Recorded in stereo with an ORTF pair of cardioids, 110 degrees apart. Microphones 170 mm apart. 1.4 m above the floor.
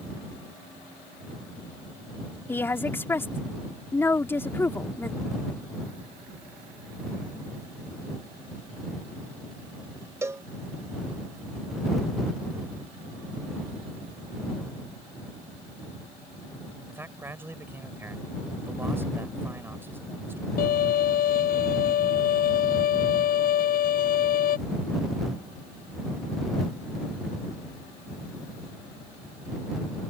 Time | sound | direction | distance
2.5 | a woman speaking | 15° left | ?
10.2 | a cowbell | 15° right | ?
16.9 | a man speaking | 15° right | ?
20.6 | a violin | 60° left | ?